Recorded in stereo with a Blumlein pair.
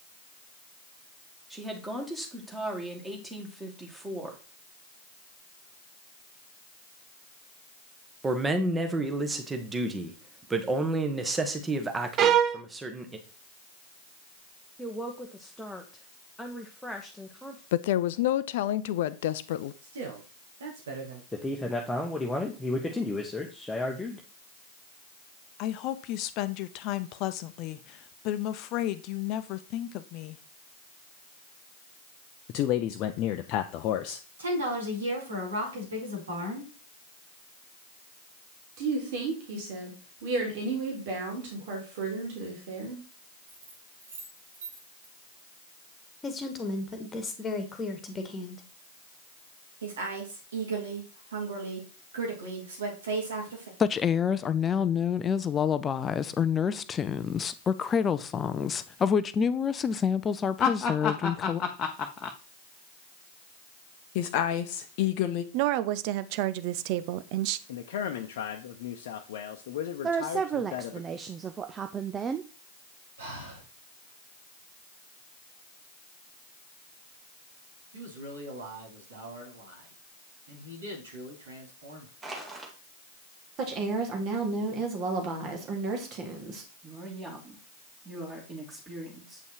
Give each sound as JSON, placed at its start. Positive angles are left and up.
{"t": 1.5, "sound": "a woman speaking", "azimuth_deg": -10, "distance_m": 2.5}
{"t": 8.2, "sound": "a man speaking", "azimuth_deg": -15, "distance_m": 1.5}
{"t": 12.2, "sound": "a violin", "azimuth_deg": -30, "distance_m": 0.7}
{"t": 14.8, "sound": "a woman speaking", "azimuth_deg": 0, "distance_m": 1.2}
{"t": 17.7, "sound": "a woman speaking", "azimuth_deg": 55, "distance_m": 0.6}
{"t": 19.8, "sound": "a man speaking", "azimuth_deg": -60, "distance_m": 1.7}
{"t": 21.3, "sound": "a man speaking", "azimuth_deg": 5, "distance_m": 1.2}
{"t": 25.6, "sound": "a woman speaking", "azimuth_deg": 40, "distance_m": 0.8}
{"t": 32.5, "sound": "a man speaking", "azimuth_deg": 35, "distance_m": 0.6}
{"t": 34.4, "sound": "a woman speaking", "azimuth_deg": -70, "distance_m": 5.0}
{"t": 38.8, "sound": "a woman speaking", "azimuth_deg": -50, "distance_m": 3.5}
{"t": 43.5, "sound": "keys jangling", "azimuth_deg": -60, "distance_m": 4.0}
{"t": 46.2, "sound": "a woman speaking", "azimuth_deg": 15, "distance_m": 1.9}
{"t": 49.8, "sound": "a woman speaking", "azimuth_deg": -65, "distance_m": 3.5}
{"t": 53.8, "sound": "a woman speaking", "azimuth_deg": 20, "distance_m": 0.6}
{"t": 60.6, "sound": "laughter", "azimuth_deg": 20, "distance_m": 1.0}
{"t": 64.2, "sound": "a woman speaking", "azimuth_deg": 45, "distance_m": 0.8}
{"t": 65.5, "sound": "a woman speaking", "azimuth_deg": -45, "distance_m": 0.7}
{"t": 67.7, "sound": "a man speaking", "azimuth_deg": 55, "distance_m": 0.9}
{"t": 70.0, "sound": "a woman speaking", "azimuth_deg": -20, "distance_m": 0.6}
{"t": 73.2, "sound": "breathing", "azimuth_deg": -65, "distance_m": 4.0}
{"t": 77.9, "sound": "a man speaking", "azimuth_deg": -70, "distance_m": 5.0}
{"t": 82.2, "sound": "crushing", "azimuth_deg": -15, "distance_m": 2.5}
{"t": 83.6, "sound": "a woman speaking", "azimuth_deg": -35, "distance_m": 2.5}
{"t": 86.8, "sound": "a woman speaking", "azimuth_deg": -25, "distance_m": 3.0}